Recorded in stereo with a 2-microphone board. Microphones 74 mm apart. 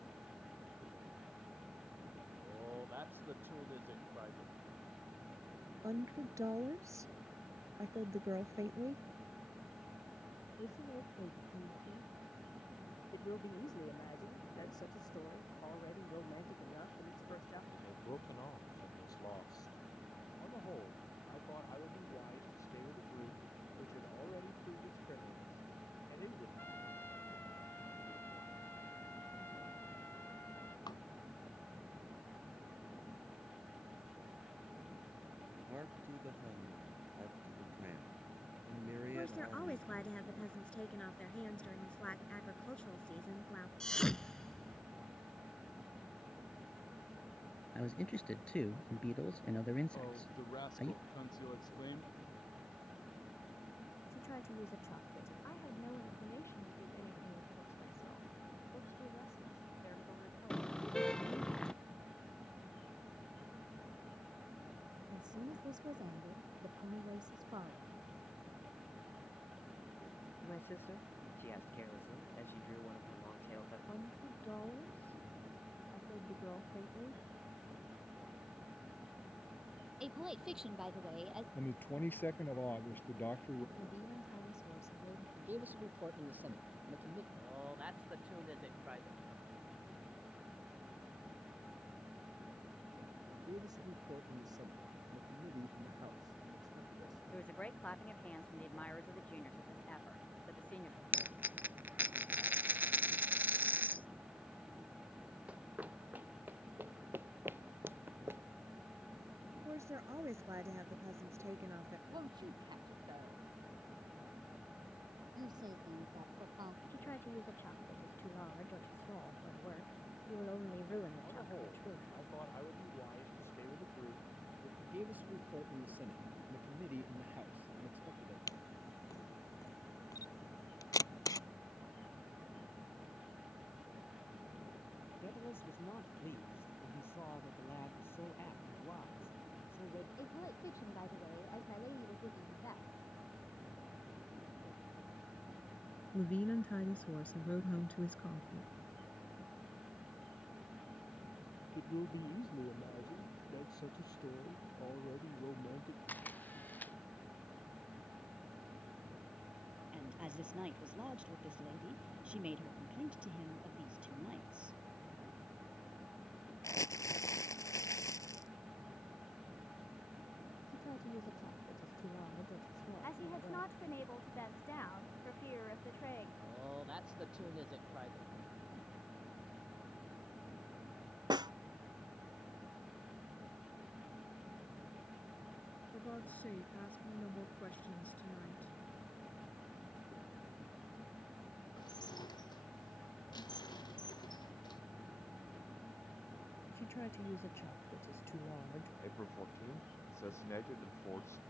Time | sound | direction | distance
2.4 | a man speaking | 30° right (ahead or behind) | ?
5.8 | a woman speaking | 45° right (ahead or behind) | ?
10.6 | a woman speaking | 45° left (ahead or behind) | ?
13.1 | a man speaking | 65° left (ahead or behind) | ?
17.7 | a man speaking | 60° left (ahead or behind) | ?
20.4 | a man speaking | 45° left (ahead or behind) | ?
26.6 | a trumpet | 30° left (ahead or behind) | ?
30.9 | tapping | 70° left (ahead or behind) | ?
35.7 | a man speaking | 30° right (ahead or behind) | ?
39.1 | a woman speaking | 15° left (ahead or behind) | ?
43.8 | a thud | 10° left (ahead or behind) | ?
47.8 | a man speaking | 15° left (ahead or behind) | ?
49.9 | a man speaking | 75° left (ahead or behind) | ?
54.0 | a woman speaking | 35° left (ahead or behind) | ?
55.4 | a woman speaking | 40° left (ahead or behind) | ?
60.5 | a car horn | 10° left (ahead or behind) | ?
65.1 | a woman speaking | 75° right (ahead or behind) | ?
70.4 | a man speaking | 30° left (ahead or behind) | ?
73.9 | a woman speaking | 25° left (ahead or behind) | ?
80.0 | a woman speaking | 10° right (ahead or behind) | ?
81.5 | a man speaking | 25° left (ahead or behind) | ?
83.8 | a woman speaking | 40° left (ahead or behind) | ?
85.4 | a man speaking | 25° right (ahead or behind) | ?
87.3 | a man speaking | 15° right (ahead or behind) | ?
93.3 | a man speaking | 65° right (ahead or behind) | ?
97.3 | a woman speaking | 20° left (ahead or behind) | ?
101.1 | a dropped coin | 30° right (ahead or behind) | ?
105.5 | running footsteps | 20° right (ahead or behind) | ?
109.7 | a woman speaking | 40° right (ahead or behind) | ?
112.1 | a woman speaking | 80° right | ?
115.3 | a woman speaking | 75° right (ahead or behind) | ?
116.8 | a woman speaking | 30° left (ahead or behind) | ?
121.2 | a man speaking | 35° left (ahead or behind) | ?
124.8 | a man speaking | 25° right (ahead or behind) | ?
128.5 | a camera shutter | 55° left (ahead or behind) | ?
135.2 | a man speaking | 30° left (ahead or behind) | ?
140.2 | a woman speaking | 50° left (ahead or behind) | ?
146.1 | a woman speaking | 20° left (ahead or behind) | ?
151.8 | a man speaking | 65° left (ahead or behind) | ?
156.1 | a camera shutter | 25° left (ahead or behind) | ?
159.9 | a woman speaking | 15° right (ahead or behind) | ?
166.6 | crumpling | 45° left (ahead or behind) | ?
170.6 | a woman speaking | 60° left (ahead or behind) | ?
173.0 | a woman speaking | 35° left (ahead or behind) | ?
176.4 | a man speaking | 15° right (ahead or behind) | ?
181.3 | a snare drum | 75° right (ahead or behind) | ?
185.9 | a woman speaking | 25° left (ahead or behind) | ?
191.8 | dishes clattering | 85° left | ?
196.7 | a woman speaking | 35° left (ahead or behind) | ?
199.0 | a man speaking | 40° left (ahead or behind) | ?